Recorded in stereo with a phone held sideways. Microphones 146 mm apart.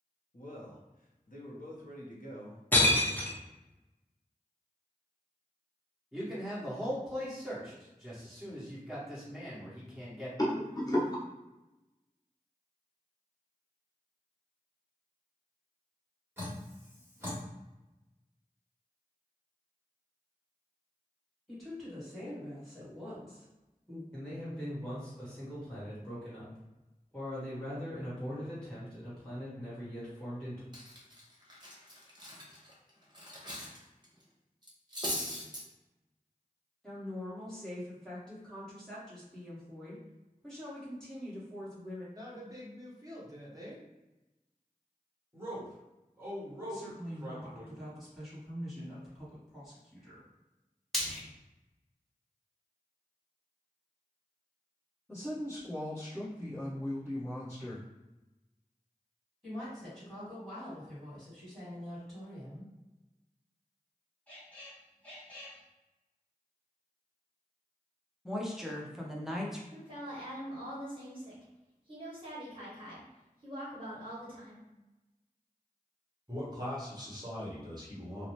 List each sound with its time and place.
0.3 s a man speaking: 70° left (ahead or behind), 0.7 m
2.7 s breaking glass: 15° left (ahead or behind), 0.5 m
6.1 s a man speaking: centre (ahead or behind), 1.3 m
10.4 s a rattle: 25° left (ahead or behind), 0.5 m
16.4 s dripping: 15° right (ahead or behind), 1.4 m
21.5 s a woman speaking: centre (ahead or behind), 1.6 m
24.1 s a man speaking: 5° left (ahead or behind), 1.4 m
30.7 s cutlery clinking: 30° right (ahead or behind), 0.7 m
36.8 s a woman speaking: 5° left (ahead or behind), 1.2 m
42.1 s a woman speaking: 25° right (ahead or behind), 0.8 m
45.3 s a man speaking: 15° right (ahead or behind), 1.3 m
46.7 s a woman speaking: centre (ahead or behind), 1.6 m
50.9 s frying: centre (ahead or behind), 0.6 m
55.1 s a man speaking: 15° left (ahead or behind), 0.8 m
59.4 s a woman speaking: 5° left (ahead or behind), 1.7 m
64.3 s a squeak: 10° left (ahead or behind), 1.1 m
68.2 s a woman speaking: 5° right (ahead or behind), 0.5 m
69.7 s a woman speaking: 35° right (ahead or behind), 1.0 m
76.3 s a man speaking: 30° right (ahead or behind), 1.0 m